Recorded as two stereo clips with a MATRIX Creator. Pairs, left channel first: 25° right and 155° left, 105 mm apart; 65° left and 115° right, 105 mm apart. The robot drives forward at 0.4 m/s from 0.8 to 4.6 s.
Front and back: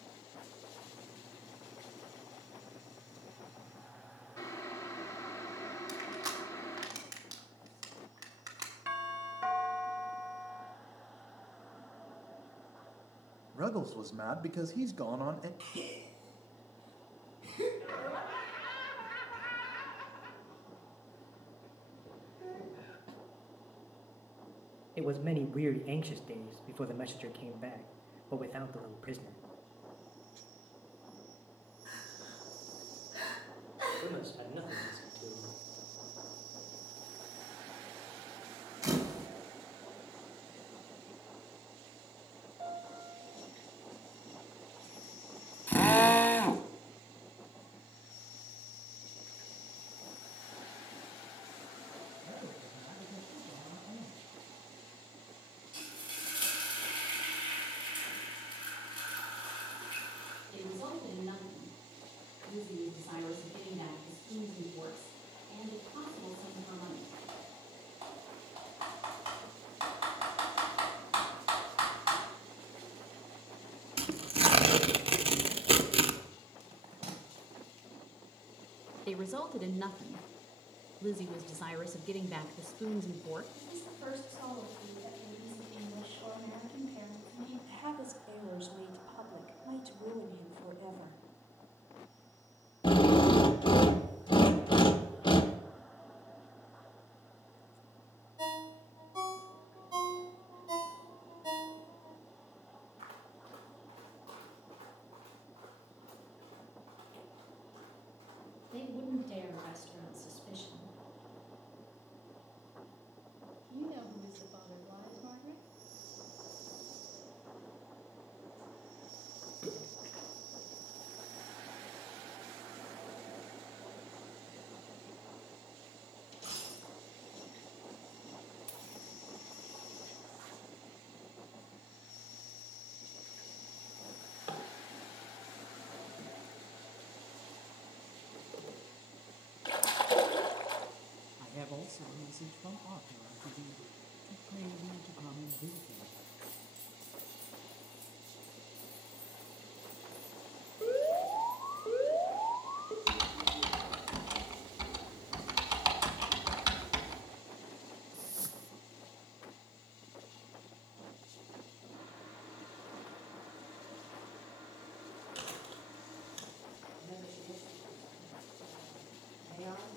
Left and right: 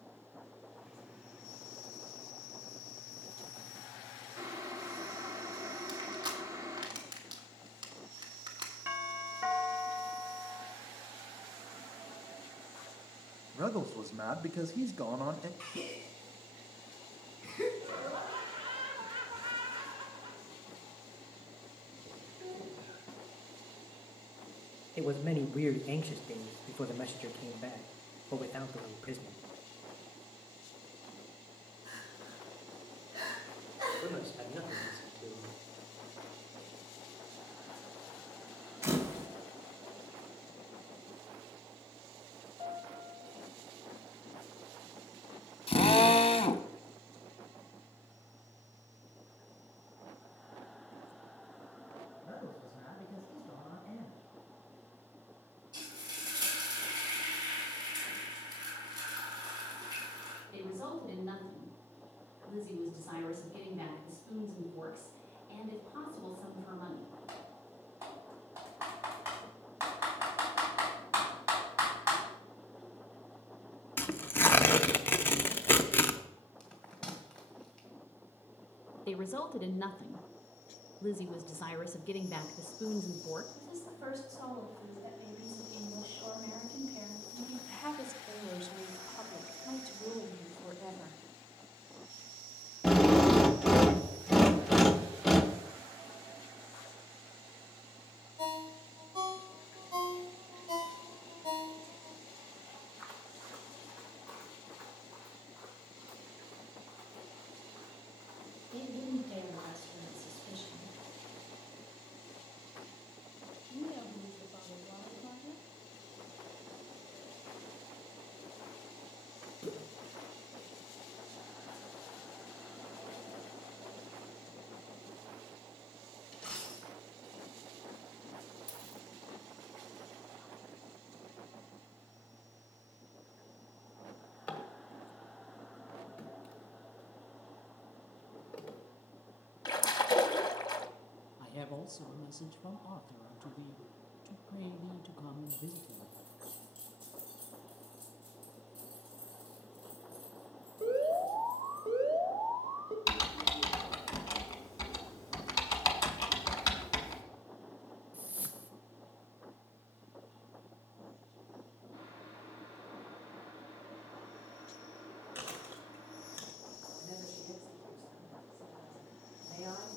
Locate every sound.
4.4 s boiling: 65° right, 0.7 m; by 6.9 s 75° right, 0.7 m
5.9 s crushing: 150° right, 1.6 m
8.9 s a doorbell: 160° right, 1.0 m
13.5 s a man speaking: 160° right, 0.6 m
15.6 s a gasp: 145° left, 2.5 m
17.8 s laughter: 110° right, 1.4 m
23.1 s a snare drum: 125° left, 1.0 m
25.0 s a man speaking: 105° left, 0.8 m
31.9 s crying: 160° right, 4 m
34.0 s a man speaking: 170° left, 2 m
38.8 s a camera shutter: 165° right, 0.8 m
42.6 s a piano: 165° right, 3 m
45.7 s a drill: 50° left, 0.5 m
52.2 s a man speaking: 145° left, 3 m
55.7 s frying: 160° right, 3.5 m
60.5 s a woman speaking: straight behind, 3.5 m
67.3 s typing on a keyboard: straight behind, 3.5 m
74.0 s tearing paper: 135° left, 0.5 m
76.6 s a bell: 150° left, 2 m
79.1 s a woman speaking: 65° left, 0.6 m
83.5 s a woman speaking: 170° right, 3.5 m
87.7 s a woman speaking: 150° left, 1.2 m
92.8 s a drill: 25° right, 0.6 m
98.4 s a ringtone: 155° right, 1.2 m
103.0 s footsteps: 155° left, 3 m; by 109.7 s 175° right, 6 m
108.7 s a woman speaking: 115° right, 4.5 m
113.7 s a woman speaking: 135° left, 1.0 m
119.6 s a splash: 125° right, 3 m
126.3 s a dropped coin: 150° left, 1.6 m
128.7 s a dropped coin: 105° right, 0.7 m
134.1 s a drawer: 145° left, 1.3 m
139.7 s a splash: 20° left, 0.6 m
141.4 s a man speaking: 100° left, 0.8 m
145.5 s keys jangling: 150° right, 3 m
150.8 s an alarm: 85° right, 1.1 m
153.1 s typing on a keyboard: 120° left, 1.0 m
158.1 s a whoosh: straight behind, 0.6 m
161.9 s boiling: 165° right, 4.5 m
165.3 s chewing: straight behind, 1.7 m
167.0 s a woman speaking: straight behind, 6 m